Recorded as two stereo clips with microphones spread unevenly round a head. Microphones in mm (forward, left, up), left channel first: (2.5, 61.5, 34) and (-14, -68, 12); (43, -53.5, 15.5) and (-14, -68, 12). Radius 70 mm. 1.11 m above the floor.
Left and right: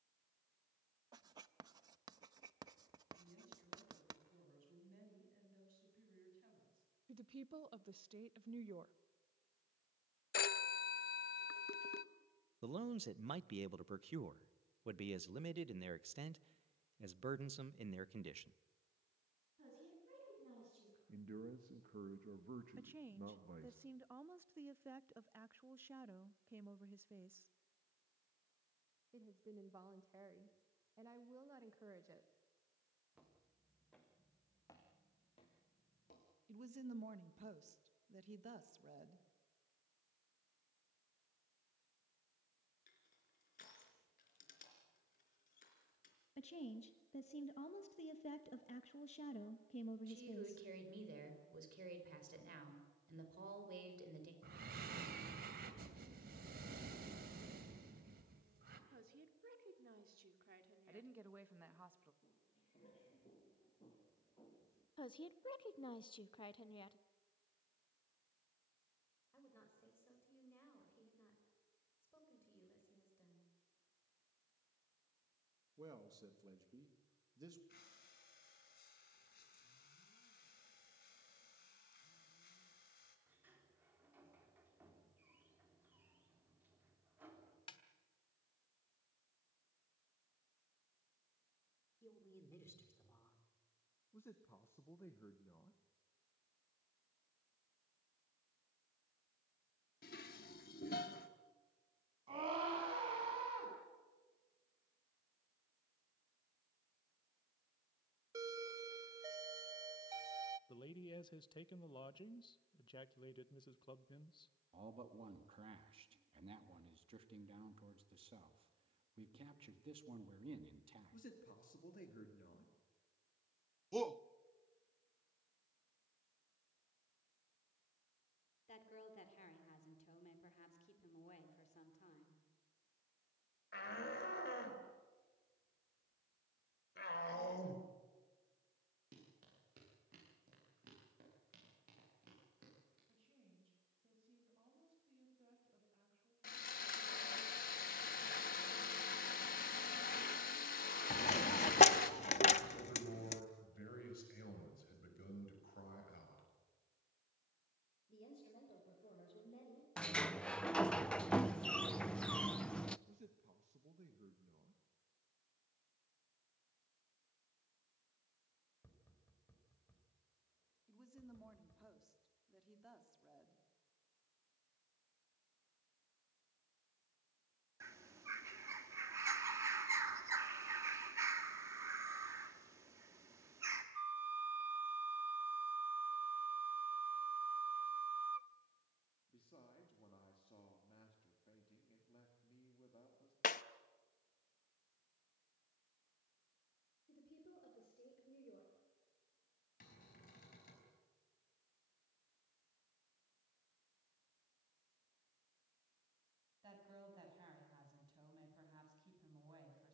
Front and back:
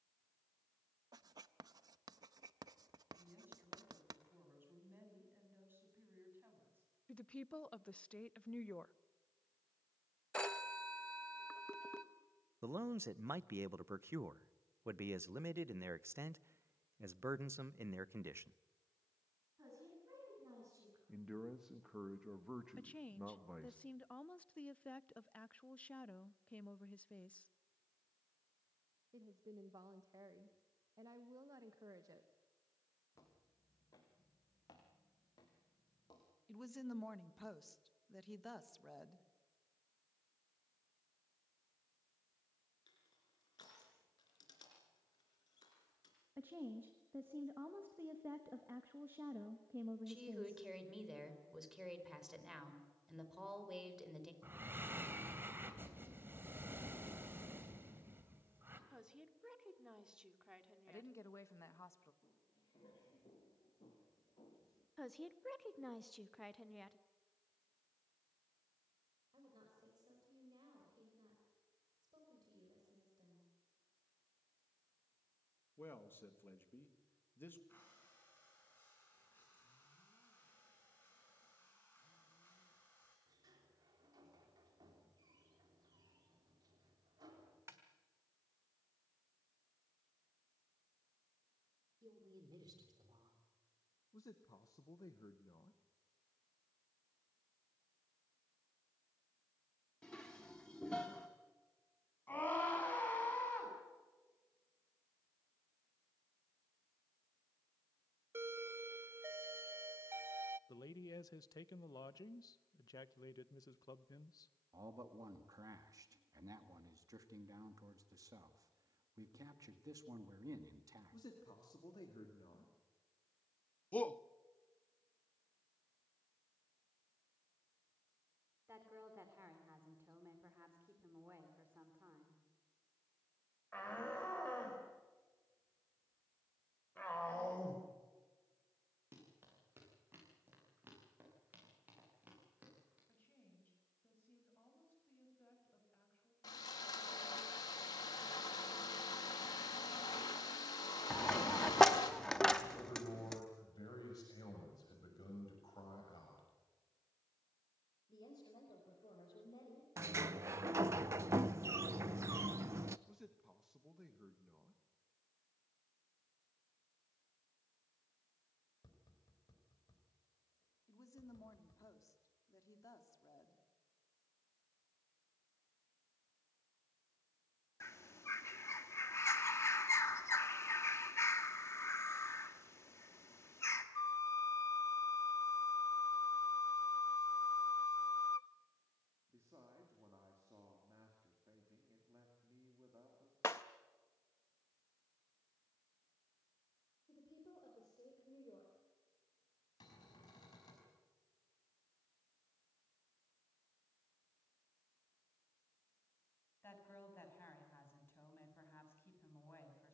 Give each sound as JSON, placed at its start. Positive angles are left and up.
{"t": 1.1, "sound": "writing", "azimuth_deg": -160, "distance_m": 0.7}
{"t": 3.2, "sound": "a woman speaking", "azimuth_deg": -115, "distance_m": 8.5}
{"t": 7.1, "sound": "a woman speaking", "azimuth_deg": -60, "distance_m": 0.7}
{"t": 10.3, "sound": "a phone ringing", "azimuth_deg": 95, "distance_m": 0.7}
{"t": 12.6, "sound": "a man speaking", "azimuth_deg": -125, "distance_m": 0.6}
{"t": 19.6, "sound": "a woman speaking", "azimuth_deg": -130, "distance_m": 9.5}
{"t": 21.1, "sound": "a man speaking", "azimuth_deg": -85, "distance_m": 1.3}
{"t": 22.8, "sound": "a woman speaking", "azimuth_deg": -45, "distance_m": 0.6}
{"t": 29.1, "sound": "a woman speaking", "azimuth_deg": -160, "distance_m": 1.2}
{"t": 33.1, "sound": "footsteps", "azimuth_deg": -15, "distance_m": 5.0}
{"t": 36.5, "sound": "a woman speaking", "azimuth_deg": -75, "distance_m": 1.4}
{"t": 42.9, "sound": "crushing", "azimuth_deg": 55, "distance_m": 3.5}
{"t": 46.4, "sound": "a woman speaking", "azimuth_deg": 125, "distance_m": 1.2}
{"t": 50.1, "sound": "a woman speaking", "azimuth_deg": -85, "distance_m": 5.0}
{"t": 54.4, "sound": "breathing", "azimuth_deg": -115, "distance_m": 2.5}
{"t": 58.9, "sound": "a woman speaking", "azimuth_deg": -90, "distance_m": 2.5}
{"t": 60.9, "sound": "a woman speaking", "azimuth_deg": -25, "distance_m": 1.5}
{"t": 62.2, "sound": "footsteps", "azimuth_deg": 45, "distance_m": 5.5}
{"t": 65.0, "sound": "a woman speaking", "azimuth_deg": 105, "distance_m": 0.7}
{"t": 69.3, "sound": "a woman speaking", "azimuth_deg": 155, "distance_m": 5.5}
{"t": 75.8, "sound": "a man speaking", "azimuth_deg": -40, "distance_m": 1.9}
{"t": 77.7, "sound": "breathing", "azimuth_deg": 90, "distance_m": 3.0}
{"t": 83.3, "sound": "a sliding door", "azimuth_deg": -170, "distance_m": 4.0}
{"t": 87.7, "sound": "a snare drum", "azimuth_deg": 125, "distance_m": 1.2}
{"t": 92.0, "sound": "a woman speaking", "azimuth_deg": 155, "distance_m": 3.5}
{"t": 94.1, "sound": "a man speaking", "azimuth_deg": 5, "distance_m": 1.2}
{"t": 100.0, "sound": "dishes clattering", "azimuth_deg": 95, "distance_m": 1.6}
{"t": 102.3, "sound": "a scream", "azimuth_deg": -45, "distance_m": 10.0}
{"t": 108.3, "sound": "a doorbell", "azimuth_deg": -140, "distance_m": 0.7}
{"t": 110.7, "sound": "a man speaking", "azimuth_deg": 25, "distance_m": 0.8}
{"t": 114.7, "sound": "a man speaking", "azimuth_deg": -145, "distance_m": 1.6}
{"t": 121.1, "sound": "a man speaking", "azimuth_deg": 50, "distance_m": 2.5}
{"t": 123.9, "sound": "a shout", "azimuth_deg": -25, "distance_m": 0.7}
{"t": 128.7, "sound": "a woman speaking", "azimuth_deg": 120, "distance_m": 3.0}
{"t": 133.7, "sound": "a shout", "azimuth_deg": 95, "distance_m": 4.0}
{"t": 139.1, "sound": "running footsteps", "azimuth_deg": -120, "distance_m": 10.0}
{"t": 143.1, "sound": "a woman speaking", "azimuth_deg": -50, "distance_m": 8.0}
{"t": 146.4, "sound": "sawing", "azimuth_deg": 55, "distance_m": 1.8}
{"t": 151.1, "sound": "a dropped coin", "azimuth_deg": 95, "distance_m": 0.7}
{"t": 152.8, "sound": "a man speaking", "azimuth_deg": 60, "distance_m": 7.0}
{"t": 158.1, "sound": "a woman speaking", "azimuth_deg": 40, "distance_m": 4.5}
{"t": 160.0, "sound": "a sliding door", "azimuth_deg": 170, "distance_m": 0.6}
{"t": 163.1, "sound": "a man speaking", "azimuth_deg": -85, "distance_m": 1.7}
{"t": 168.8, "sound": "tapping", "azimuth_deg": 10, "distance_m": 4.5}
{"t": 170.9, "sound": "a woman speaking", "azimuth_deg": -10, "distance_m": 2.5}
{"t": 177.8, "sound": "a bird", "azimuth_deg": -30, "distance_m": 2.0}
{"t": 183.9, "sound": "a flute", "azimuth_deg": -20, "distance_m": 0.6}
{"t": 189.3, "sound": "a man speaking", "azimuth_deg": 135, "distance_m": 2.5}
{"t": 193.4, "sound": "breaking glass", "azimuth_deg": 75, "distance_m": 0.5}
{"t": 197.1, "sound": "a woman speaking", "azimuth_deg": 65, "distance_m": 3.5}
{"t": 199.8, "sound": "a cupboard door", "azimuth_deg": 55, "distance_m": 5.0}
{"t": 206.6, "sound": "a woman speaking", "azimuth_deg": -35, "distance_m": 6.5}